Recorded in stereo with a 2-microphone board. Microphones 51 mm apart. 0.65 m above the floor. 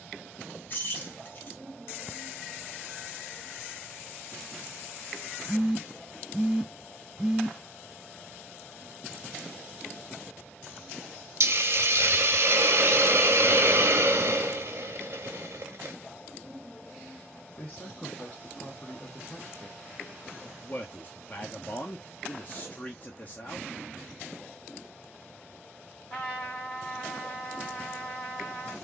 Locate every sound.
0.7 s keys jangling: 40° left (ahead or behind), 1.2 m
5.5 s a phone buzzing: 10° right (ahead or behind), 0.8 m
11.4 s a hiss: 55° right (ahead or behind), 0.9 m
17.6 s a man speaking: 30° left (ahead or behind), 1.1 m
20.6 s a man speaking: 35° left (ahead or behind), 0.7 m
26.1 s a trumpet: 30° left (ahead or behind), 1.9 m